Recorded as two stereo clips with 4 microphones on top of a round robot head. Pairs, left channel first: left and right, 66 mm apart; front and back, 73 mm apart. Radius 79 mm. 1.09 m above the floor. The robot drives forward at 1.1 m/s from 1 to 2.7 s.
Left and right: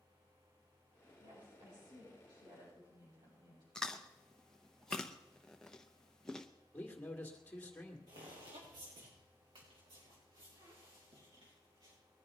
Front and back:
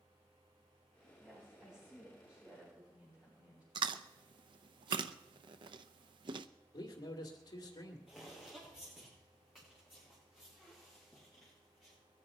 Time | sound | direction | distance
1.2 | a woman speaking | 90° right | 7.5 m
3.8 | chewing | 175° left | 0.6 m
6.7 | a man speaking | 25° left | 2 m
8.1 | footsteps | 85° right | 4.5 m